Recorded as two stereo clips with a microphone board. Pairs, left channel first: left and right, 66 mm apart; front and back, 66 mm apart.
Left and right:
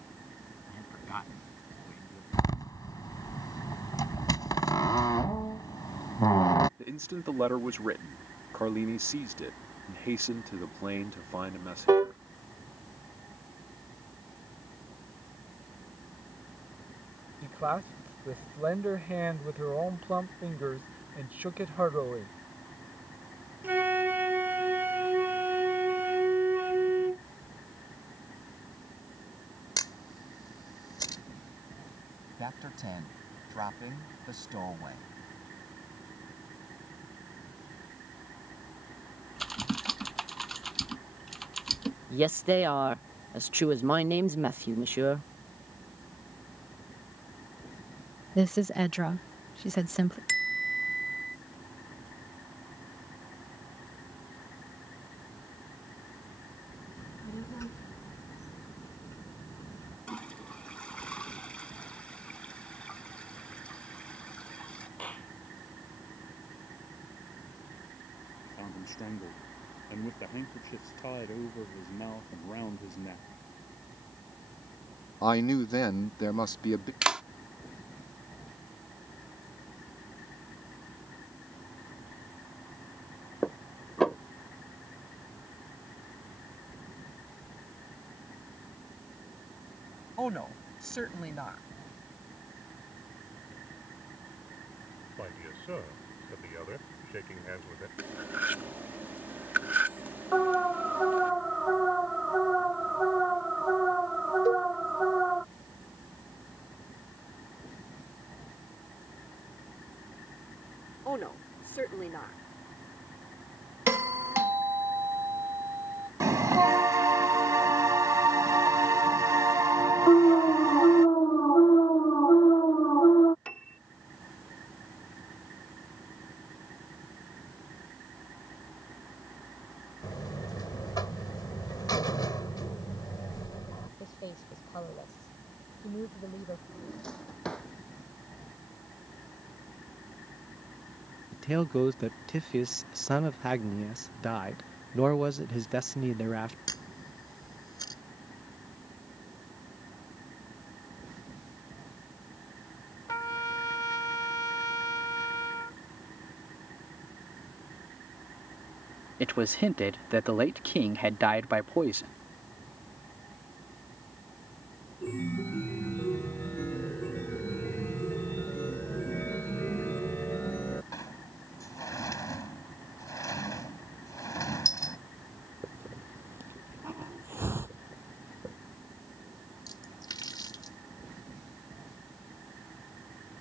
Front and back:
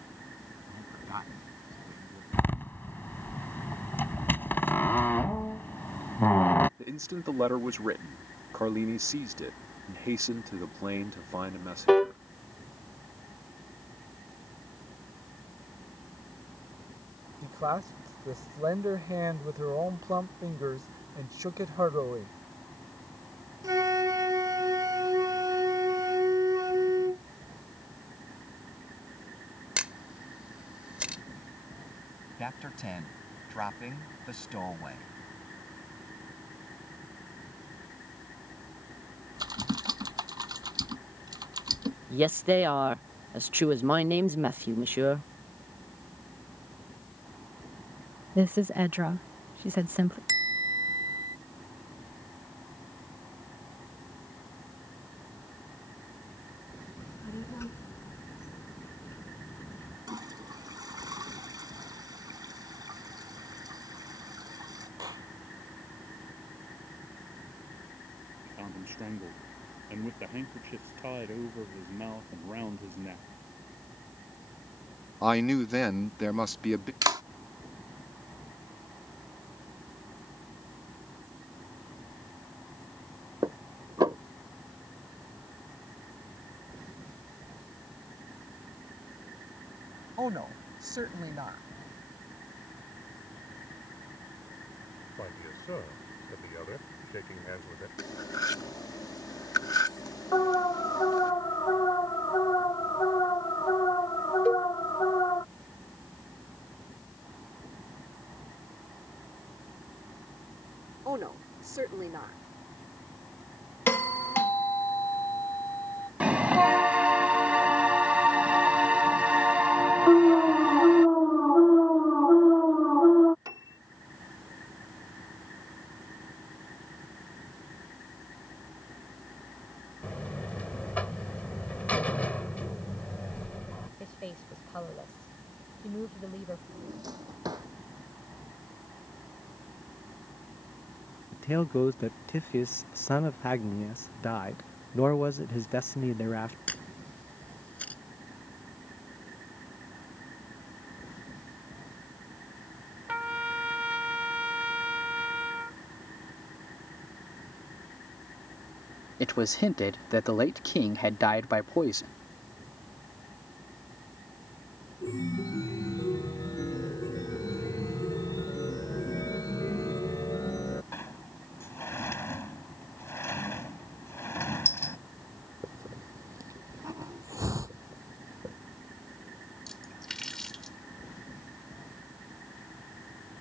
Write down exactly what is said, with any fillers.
I had forgotten. The instant the letter was written, Carlini seized it and hastened to the plane to find a messenger. She clasped the slender hand with her own plump fingers and shook it heartily. Chapter ten. Dropping the Stowaway. Yes, they are. As true as my name's Matthew, monsieur. This is Edra, she said simply. Found him strangled, and with the handkerchiefs tied over his mouth and round his neck. I knew then there must be a bit. Oh no, certainly not. My dear sir, said the other, shaking hands with it. Oh no, certainly not. His face was colorless. He moved the lever. The tale goes that Typhius, son of Hagnias, died, nor was it his destiny thereafter. It was hinted that the late king had died by poison.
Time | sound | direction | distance
0.7 | a man speaking | 150° left | ?
2.3 | a door slam | 60° left | ?
6.8 | a man speaking | 140° right | ?
11.9 | a piano | 90° right | ?
17.4 | a man speaking | 155° right | ?
23.6 | a flute | 150° right | ?
29.8 | a camera shutter | 105° left | ?
32.4 | a man speaking | 80° right | ?
39.4 | typing on a keyboard | 175° left | ?
42.1 | a woman speaking | 135° right | ?
48.4 | a woman speaking | 170° left | ?
50.3 | a bell | 175° left | ?
57.0 | a child speaking | 45° left | ?
60.1 | a toilet flushing | 165° left | ?
65.0 | a clap | 160° left | ?
68.5 | a man speaking | 125° left | ?
75.2 | a man speaking | 90° left | ?
77.0 | a clap | 170° right | ?
83.4 | dishes clattering | 170° left | ?
90.2 | a woman speaking | 170° left | ?
95.2 | a man speaking | 25° right | ?
98.0 | cutlery clinking | 25° right | ?
100.3 | an alarm | 5° right | ?
104.5 | a cowbell | 70° left | ?
111.0 | a woman speaking | 150° left | ?
113.9 | a doorbell | 45° right | ?
116.2 | a bell | 115° right | ?
120.1 | an alarm | 75° left | ?
123.5 | a piano | 160° left | ?
130.0 | a buzzer | 65° left | ?
134.0 | a woman speaking | 75° left | ?
136.7 | a drawer | 170° left | ?
141.3 | a man speaking | 15° right | ?
146.7 | a camera shutter | 70° left | ?
153.1 | a trumpet | 115° left | ?
159.2 | a man speaking | 30° right | ?
165.0 | a chime | 25° left | ?
170.9 | a sliding door | 50° left | ?
175.6 | a hiss | 145° right | ?
179.7 | a splash | 80° left | ?